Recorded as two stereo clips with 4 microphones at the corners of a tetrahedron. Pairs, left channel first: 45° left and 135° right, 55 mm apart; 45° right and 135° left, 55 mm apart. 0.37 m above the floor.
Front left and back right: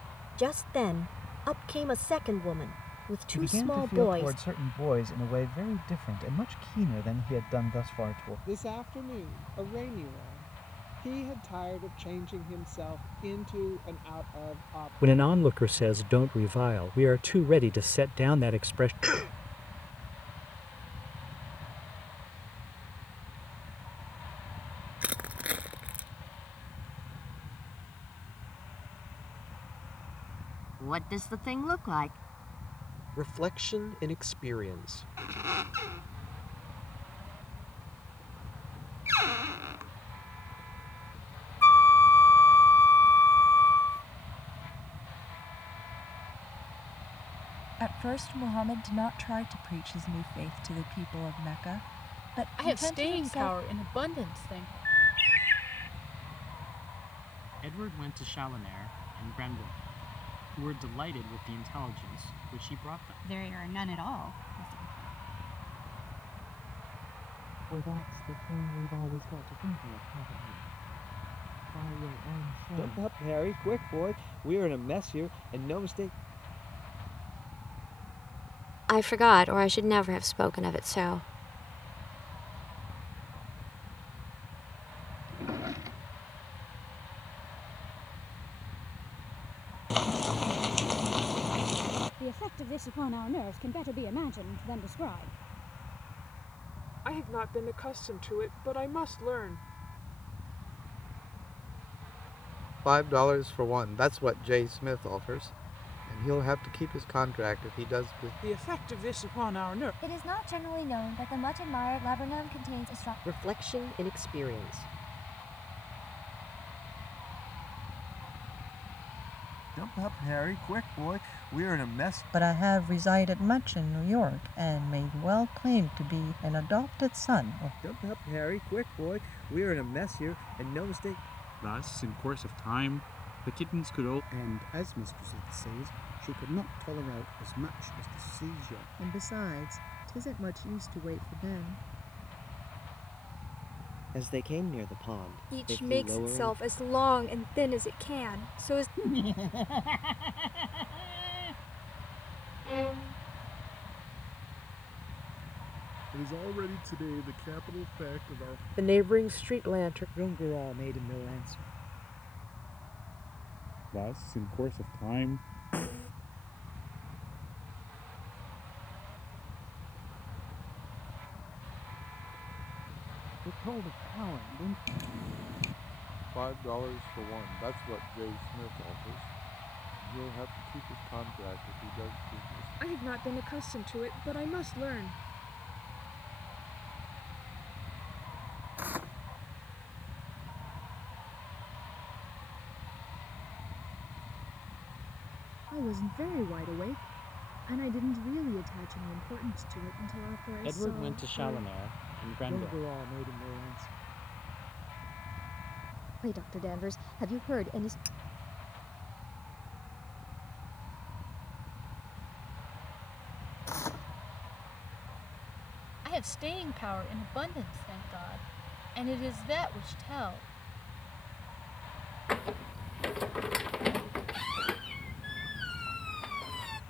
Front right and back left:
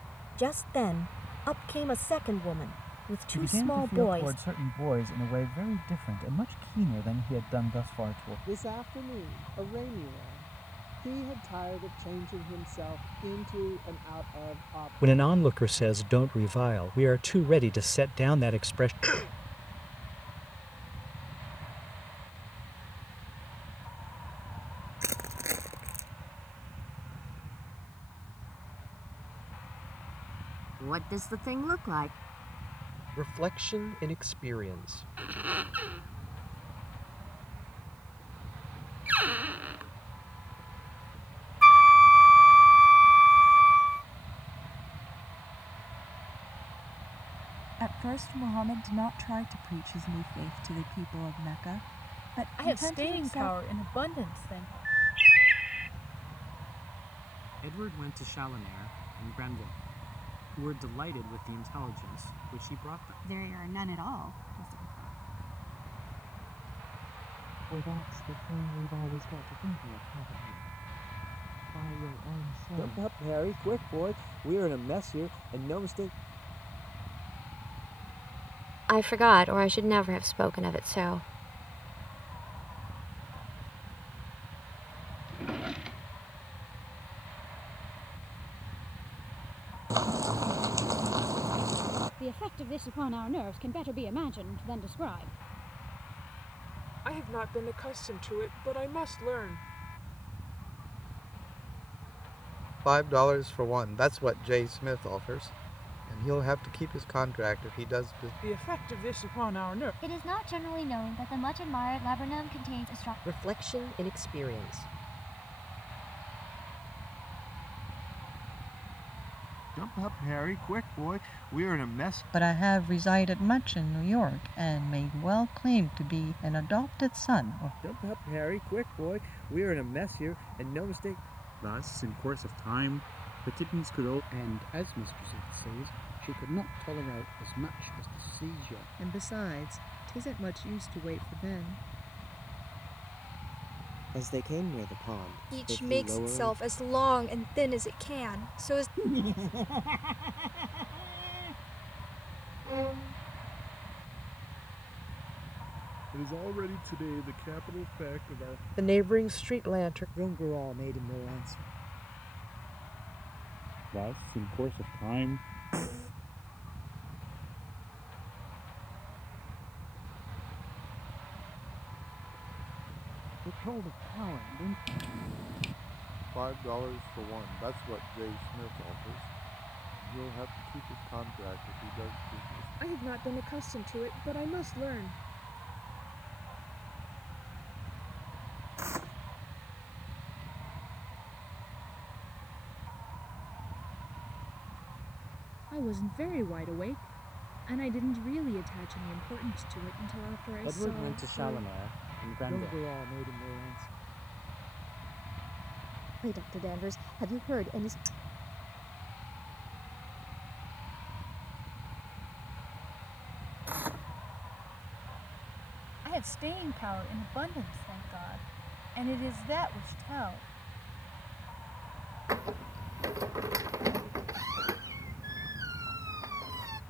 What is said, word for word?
Just then, up came a second woman, with two small boys. He began to feel towards certain boys in a way very different and much keener than he had done thus far toward. This afternoon, a rainy one, he had tired of changing himself into and out of objects. When an onlooker says, "Don't revile," we are too ready to set down that expression. What does the thing look like? Reflection and experience. At first, Muhammad did not try to preach his new faith to the people of Mecca, but I have staying himself... power in abundance, thank you. Edward went to Challoner and Grenville, who were delighted with the intelligence which he brought them. There are none at all. Well, that's the thing we've always got to think of, haven't we? By your own son. Jump up, Harry. Quick, boy. We're in a mess here, and no mistake. I forgot, or I should never have spoken of it so. The effect of this upon our nerves can better be imagined than described. I have not been accustomed to it, but I must learn. Five dollars for one. That's what Jay Smith offers. And he'll have to keep his contract if he does the... The effect of this upon our nerves. It is not generally known that the much-admired laburnum contains a strong... Reflection and experience. Jump up, Harry. Quick, boy. We're in a mess. But I have resided much in New York and may well claim to be an adopted son. Oh. Jump up, Harry. Quick, boy. We're in a mess here, and no mistake. Thus, in course of time, the kittens could all... And, as Mistress says, she could not tolerate as much as the seizure. And besides, 'tisn't much use to wait for Ben. As they came near the pond, each makes itself as long and thin as it can, so as... It is already today the capital fact of our... The neighboring street lantern Gungarall made him no answer. Thus, in course of time... We're told of power, and Five dollars for one. That's what Jay Smith offers. He'll have to keep his contract if he does business. I have not been accustomed to it, but I must learn. I wasn't very wide awake, and I didn't really attach any importance to it until after I Edward saw... Edward went to Challoner and Grenville. Overall made him no answer. Hey, Doctor Danvers, have you heard any... I have staying power in abundance, thank God, and it is that which tells.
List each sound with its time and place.
0.4 s a woman speaking: 75° right
3.3 s a man speaking: 115° left
8.5 s a woman speaking: 145° left
15.0 s a man speaking: 130° right
19.0 s a cough: 80° right
25.0 s crushing: 165° left
30.8 s a woman speaking: 120° left
33.2 s a man speaking: 105° left
35.2 s a squeak: 165° right
41.6 s a flute: 50° left
47.8 s a woman speaking: 135° left
52.6 s a woman speaking: 40° right
54.9 s a bird: 65° left
57.6 s a man speaking: 160° left
63.2 s a woman speaking: 120° left
67.7 s a woman speaking: 175° left
72.8 s a man speaking: 155° left
78.9 s a woman speaking: 140° left
85.3 s a drawer: 150° right
89.9 s frying: 135° left
92.2 s a woman speaking: 65° left
97.0 s a woman speaking: 20° left
102.8 s a man speaking: 170° right
108.4 s a woman speaking: 30° right
110.0 s a woman speaking: 25° left
113.2 s a man speaking: 170° right
119.8 s a man speaking: 20° left
122.3 s a woman speaking: 110° right
127.8 s a man speaking: 85° left
131.6 s a man speaking: 125° left
134.3 s a man speaking: 165° right
139.0 s a woman speaking: 140° right
144.1 s a man speaking: 160° left
145.5 s a woman speaking: 30° left
149.0 s laughter: 105° left
152.7 s a violin: 130° left
156.1 s a man speaking: 175° right
158.8 s a woman speaking: 160° right
160.2 s a man speaking: 110° left
163.9 s a man speaking: 80° left
165.7 s a snare drum: 105° left
173.4 s a man speaking: 145° left
174.9 s dripping: 140° right
176.3 s a man speaking: 95° left
182.8 s a woman speaking: 125° left
188.8 s tearing paper: 170° left
195.7 s a woman speaking: 135° right
200.6 s a man speaking: 115° left
202.5 s a man speaking: 150° right
206.2 s a woman speaking: 125° left
208.1 s a clink: 170° left
213.7 s tearing paper: 80° left
216.1 s a woman speaking: 145° left
222.3 s a squeak: 130° left